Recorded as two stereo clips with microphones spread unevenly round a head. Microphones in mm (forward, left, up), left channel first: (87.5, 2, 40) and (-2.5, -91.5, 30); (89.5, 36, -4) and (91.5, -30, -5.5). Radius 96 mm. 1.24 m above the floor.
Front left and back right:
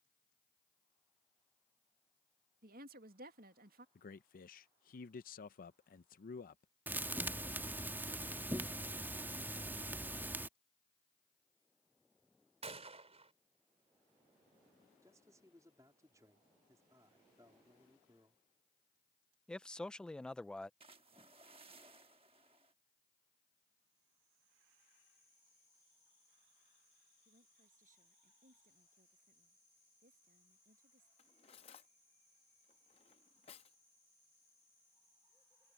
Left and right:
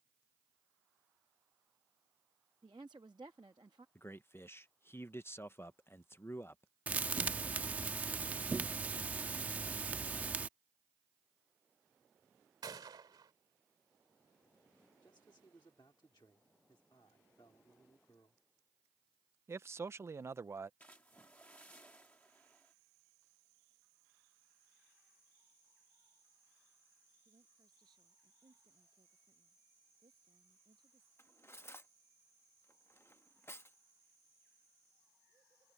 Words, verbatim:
The answer was definite and fun. The great fish heaved itself up and threw up. Just as he was about to drink, his eye fell on the little girl. If socially and otherwise... He went close to shore and instantly killed the sentinel. This time he entered the...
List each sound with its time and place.
2.6 s a woman speaking: 150° right
4.0 s a man speaking: 35° left
6.9 s a thud: 70° right
12.6 s a gunshot: 95° right
15.0 s a man speaking: 150° left
19.5 s a man speaking: 40° right
20.8 s a splash: 165° left
27.2 s a woman speaking: 115° right
31.2 s cutlery clinking: 65° left